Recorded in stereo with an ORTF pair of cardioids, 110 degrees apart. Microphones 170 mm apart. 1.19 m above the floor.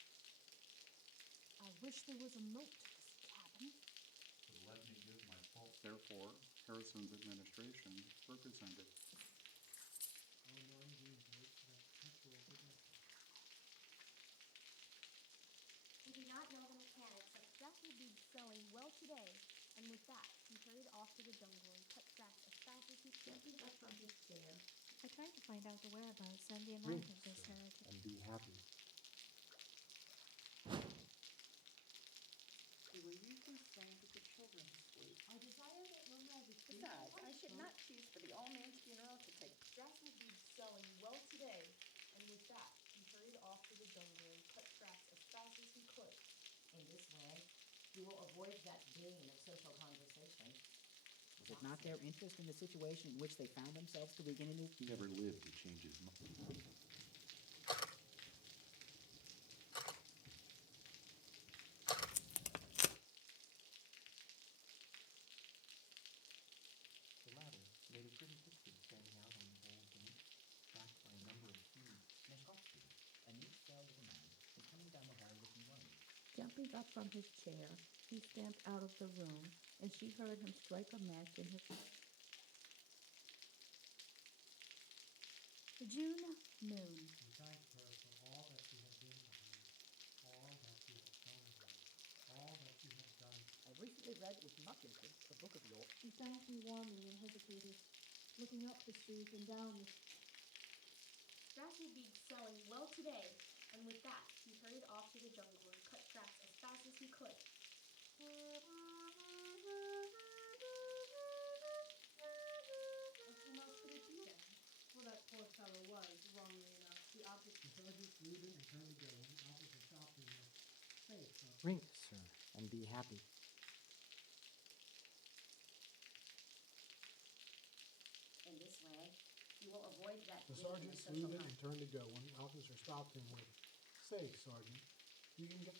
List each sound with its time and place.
1.6 s a woman speaking: 20° right, 1.5 m
4.5 s a man speaking: 25° left, 9 m
5.8 s a man speaking: 15° right, 1.6 m
9.0 s keys jangling: 30° left, 3 m
10.4 s a man speaking: 55° left, 9 m
16.1 s a woman speaking: 50° left, 6 m
17.6 s a woman speaking: 15° left, 1.3 m
23.2 s a woman speaking: 40° left, 9 m
25.0 s a woman speaking: 45° left, 1.4 m
26.8 s a man speaking: 25° left, 2 m
30.6 s a whoosh: 30° right, 0.6 m
32.9 s a woman speaking: 65° left, 2.5 m
35.3 s a woman speaking: 40° left, 7 m
36.7 s a woman speaking: 5° left, 3 m
39.8 s a woman speaking: 50° left, 4.5 m
46.7 s a woman speaking: 40° left, 7 m
51.4 s a man speaking: 65° left, 0.9 m
54.8 s a man speaking: 60° right, 1.5 m
56.2 s a camera shutter: 25° left, 2.5 m
61.9 s tape being pulled: 45° left, 0.6 m
67.2 s a man speaking: 25° left, 3 m
72.3 s a man speaking: 55° left, 3.5 m
76.3 s a woman speaking: 60° right, 0.8 m
81.7 s a snare drum: 40° left, 4 m
85.8 s a woman speaking: 10° left, 1.4 m
87.2 s a man speaking: 50° left, 6 m
93.7 s a man speaking: 10° right, 1.2 m
96.0 s a woman speaking: 40° left, 3 m
100.1 s a snare drum: 35° left, 8.5 m
101.6 s a woman speaking: 30° left, 6.5 m
108.2 s a flute: 20° right, 1.5 m
113.3 s a woman speaking: 65° left, 5.5 m
117.6 s a man speaking: 15° left, 6 m
121.6 s a man speaking: 25° left, 0.8 m
128.4 s a woman speaking: 30° left, 7.5 m
130.5 s a man speaking: 30° left, 2.5 m